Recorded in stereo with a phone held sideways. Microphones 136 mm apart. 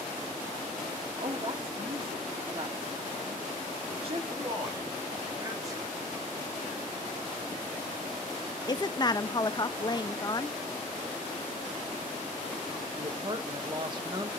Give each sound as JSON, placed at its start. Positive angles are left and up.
{"t": 1.2, "sound": "a woman speaking", "side_deg": -40, "distance_m": 2.5}
{"t": 4.3, "sound": "a man speaking", "side_deg": -25, "distance_m": 4.0}
{"t": 8.7, "sound": "a woman speaking", "side_deg": 30, "distance_m": 0.6}
{"t": 13.0, "sound": "a woman speaking", "side_deg": -35, "distance_m": 1.1}